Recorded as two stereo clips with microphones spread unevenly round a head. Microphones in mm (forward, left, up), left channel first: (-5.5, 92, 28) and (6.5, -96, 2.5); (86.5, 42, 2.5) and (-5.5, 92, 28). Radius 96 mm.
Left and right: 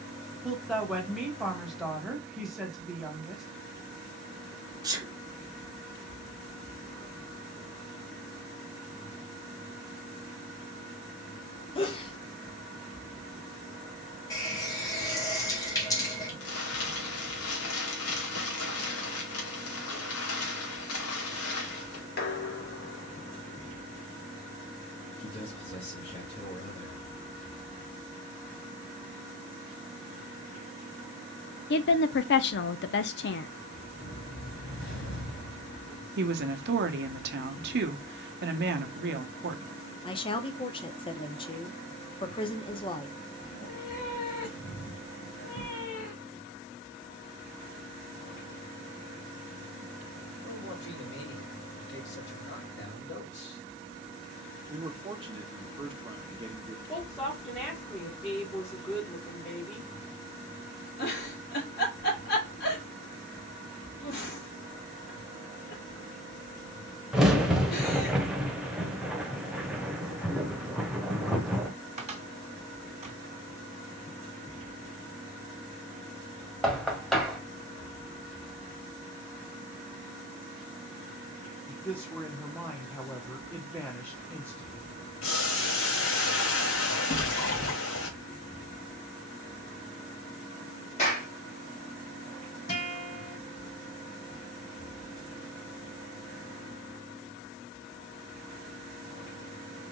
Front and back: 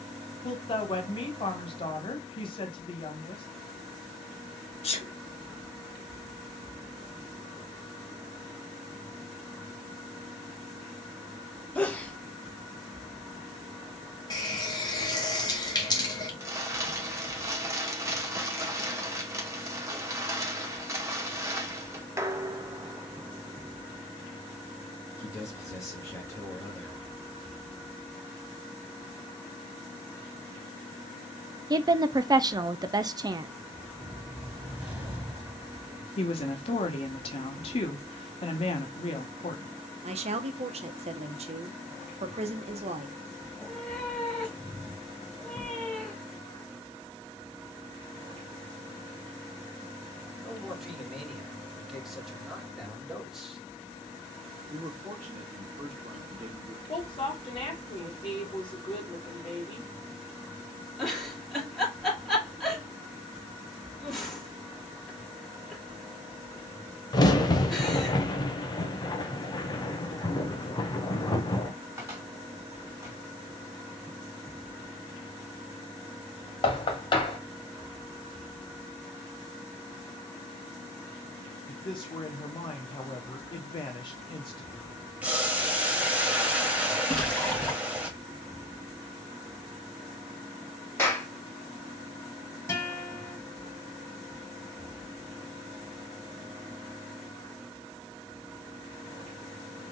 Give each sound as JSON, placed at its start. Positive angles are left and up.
{"t": 0.4, "sound": "a woman speaking", "azimuth_deg": 0, "distance_m": 1.9}
{"t": 4.8, "sound": "a sneeze", "azimuth_deg": -15, "distance_m": 1.6}
{"t": 11.8, "sound": "a sneeze", "azimuth_deg": 30, "distance_m": 0.5}
{"t": 14.3, "sound": "a running tap", "azimuth_deg": 25, "distance_m": 1.7}
{"t": 16.4, "sound": "crumpling", "azimuth_deg": 90, "distance_m": 1.9}
{"t": 22.2, "sound": "dishes clattering", "azimuth_deg": 105, "distance_m": 0.9}
{"t": 25.2, "sound": "a man speaking", "azimuth_deg": 35, "distance_m": 1.6}
{"t": 31.7, "sound": "a woman speaking", "azimuth_deg": 95, "distance_m": 0.5}
{"t": 34.0, "sound": "a whoosh", "azimuth_deg": 85, "distance_m": 3.0}
{"t": 36.2, "sound": "a woman speaking", "azimuth_deg": -60, "distance_m": 0.9}
{"t": 40.0, "sound": "a woman speaking", "azimuth_deg": 155, "distance_m": 0.8}
{"t": 43.5, "sound": "a cat meowing", "azimuth_deg": 55, "distance_m": 2.5}
{"t": 50.4, "sound": "a man speaking", "azimuth_deg": 65, "distance_m": 2.5}
{"t": 54.7, "sound": "a man speaking", "azimuth_deg": -145, "distance_m": 0.8}
{"t": 56.9, "sound": "a woman speaking", "azimuth_deg": 10, "distance_m": 1.8}
{"t": 61.0, "sound": "a giggle", "azimuth_deg": 60, "distance_m": 2.5}
{"t": 67.1, "sound": "a crack", "azimuth_deg": -5, "distance_m": 1.0}
{"t": 72.0, "sound": "a cupboard door", "azimuth_deg": -135, "distance_m": 1.2}
{"t": 76.6, "sound": "knocking", "azimuth_deg": 5, "distance_m": 2.0}
{"t": 81.7, "sound": "a man speaking", "azimuth_deg": 10, "distance_m": 1.0}
{"t": 85.2, "sound": "boiling", "azimuth_deg": 80, "distance_m": 1.8}
{"t": 87.1, "sound": "a splash", "azimuth_deg": 50, "distance_m": 2.5}
{"t": 91.0, "sound": "a clap", "azimuth_deg": 40, "distance_m": 2.5}
{"t": 92.7, "sound": "a guitar", "azimuth_deg": 40, "distance_m": 3.0}